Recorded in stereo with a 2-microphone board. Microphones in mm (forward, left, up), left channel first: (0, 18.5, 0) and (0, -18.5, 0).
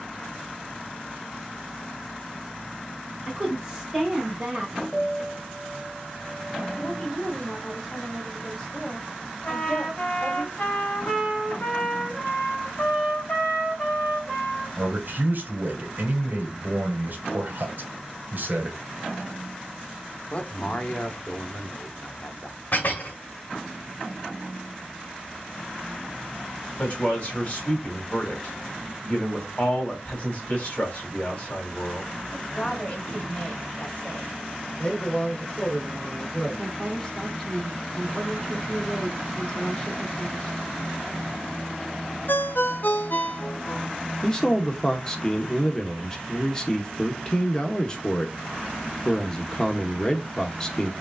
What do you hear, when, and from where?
3.2 s a woman speaking: 15° right (ahead or behind), 1.1 m
4.9 s a piano: 5° left (ahead or behind), 2 m
6.8 s a woman speaking: 20° left (ahead or behind), 2.0 m
9.4 s a trumpet: 40° left (ahead or behind), 2.5 m
14.8 s a man speaking: 55° right (ahead or behind), 1.5 m
20.3 s a man speaking: 35° left (ahead or behind), 0.9 m
22.7 s dishes clattering: 50° left (ahead or behind), 1.4 m
26.8 s a man speaking: 35° left (ahead or behind), 2.5 m
32.3 s a woman speaking: 30° left (ahead or behind), 1.8 m
34.8 s a man speaking: 25° left (ahead or behind), 1.4 m
36.6 s a woman speaking: 20° left (ahead or behind), 1.6 m
42.3 s a ringtone: 65° left (ahead or behind), 0.6 m
44.2 s a man speaking: 20° left (ahead or behind), 0.8 m